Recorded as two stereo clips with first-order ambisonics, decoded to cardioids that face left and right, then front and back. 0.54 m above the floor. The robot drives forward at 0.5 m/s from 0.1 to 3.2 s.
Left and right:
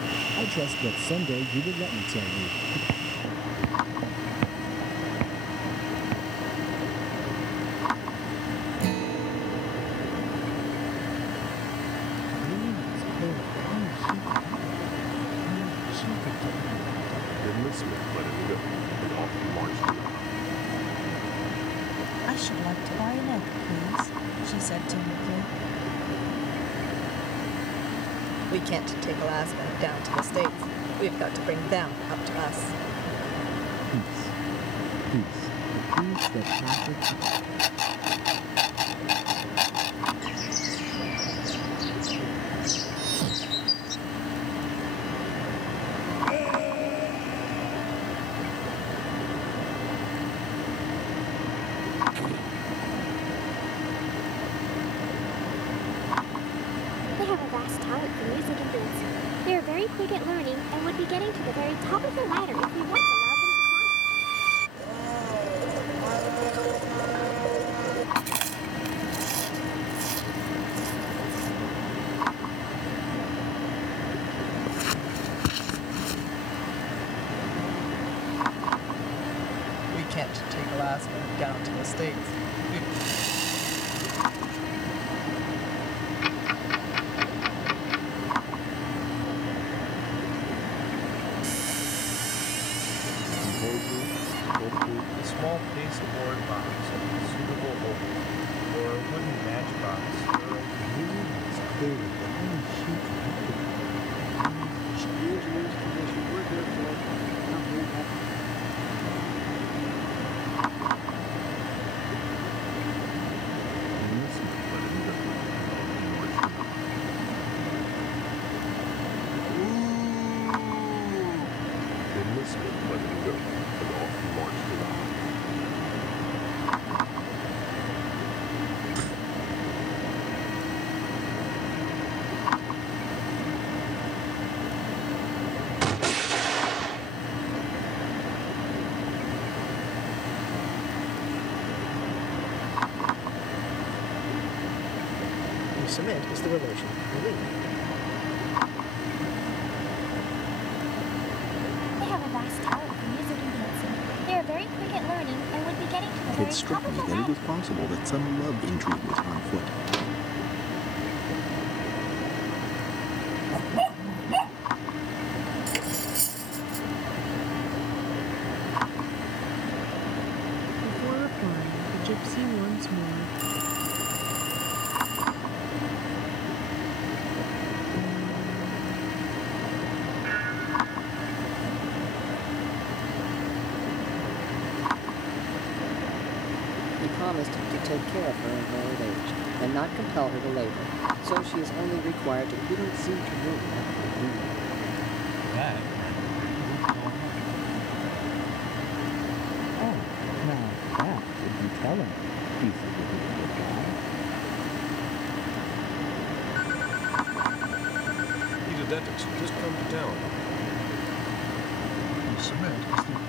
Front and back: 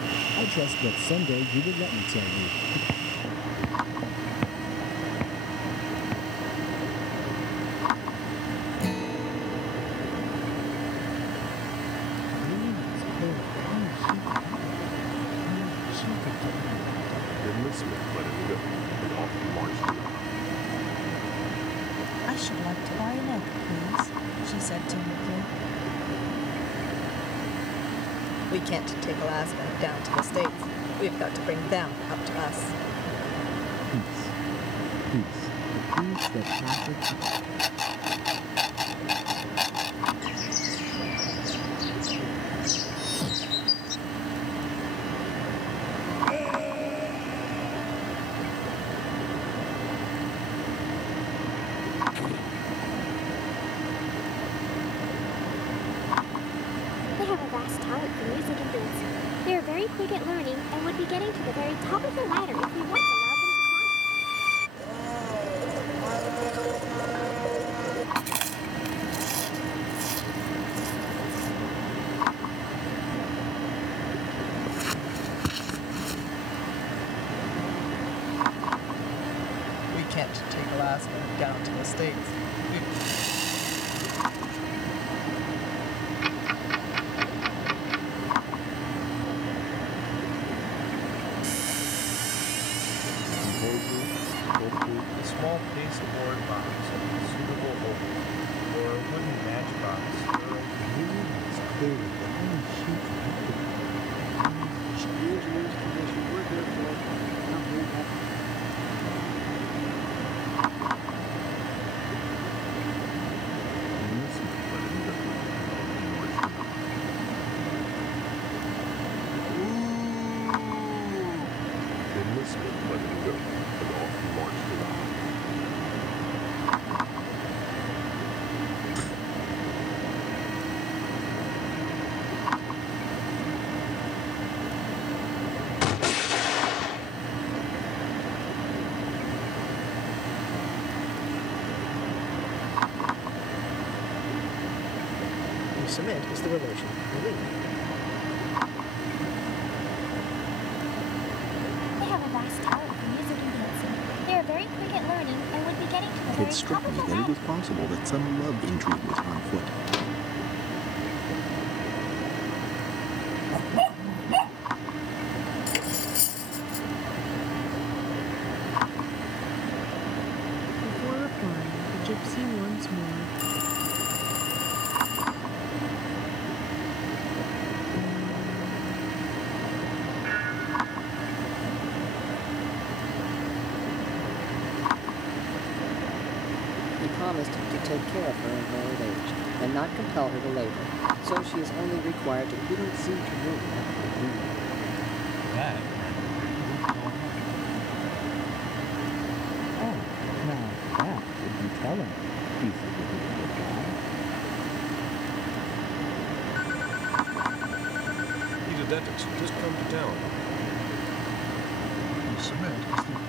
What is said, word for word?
I trust that someday you will let me tell you. Enlistment let him go, and off he marched. I should like to buy an egg, please, she said timidly. We can't take Alaska down to the States. We've got to bring them up to us. Peace. Peace. The peace that passes. Quick at learning and would be getting to the very top of the ladder if we once allowed them to climb. We can't take Alaska down to the States. We A small pasteboard box of suitable opening, or a wooden matchbox, or a it's clear that the only sheet engineer's condition, we're here for it. Not very happy. Enlistment let him go, and off he marched around. Cement is the relation of lead. They have a vast talent for music and dancing. They are very quick at learning and would be getting to the very top of the ladder. It struck me that it was possible that some love intrigue was on foot. Before replying, the gypsy once more promised to take care of her in her old age, and not compel her to labor, so she is only required to eat and see to room. That Oh, now that would be telling. Piece of a good guy. He's a dentist, just come to town. The cement is the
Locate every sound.
0.4 s a man speaking: 10° right; by 2.8 s 15° right
2.9 s footsteps: 110° right; by 6.2 s 85° right
8.8 s a guitar: 85° right
12.3 s a man speaking: 30° left
17.4 s a man speaking: 115° right
22.3 s a woman speaking: 60° left
28.5 s a woman speaking: 55° right
33.9 s a man speaking: 125° right
36.1 s an alarm clock: 75° left
40.2 s a bird: 30° left
43.0 s a thud: 85° right
46.2 s a shout: 90° left
52.1 s an explosion: 45° right
57.2 s a woman speaking: 60° right
63.0 s a violin: 70° right
64.8 s a blender: 105° right
68.2 s chewing: 130° right
74.7 s scissors: 90° left
79.9 s a woman speaking: straight ahead
82.9 s sawing: 125° right
86.2 s ticking: 115° left
91.4 s a squeak: 145° right
93.4 s a man speaking: 20° left
95.2 s a man speaking: 30° left
100.8 s a man speaking: straight behind
105.2 s a man speaking: 160° left
114.0 s a man speaking: 75° right
119.5 s a shout: 70° left
122.1 s a man speaking: 140° left
128.9 s a door slam: 95° right
135.8 s an explosion: 35° right
145.8 s a man speaking: 55° left
152.0 s a woman speaking: 5° left
156.3 s a man speaking: 160° left
159.9 s a microwave: 25° right
163.5 s a dog barking: 160° right
165.7 s cutlery clinking: 20° right
170.8 s a woman speaking: 100° right
173.4 s a phone ringing: 5° left
178.0 s a guitar: 40° left
180.2 s a bell: 135° right
187.0 s a man speaking: 110° right
192.7 s a man speaking: 60° right
195.5 s a man speaking: 120° right
199.8 s a man speaking: 75° left
206.6 s a phone ringing: 65° left
208.7 s a man speaking: 170° left
212.3 s a man speaking: 100° left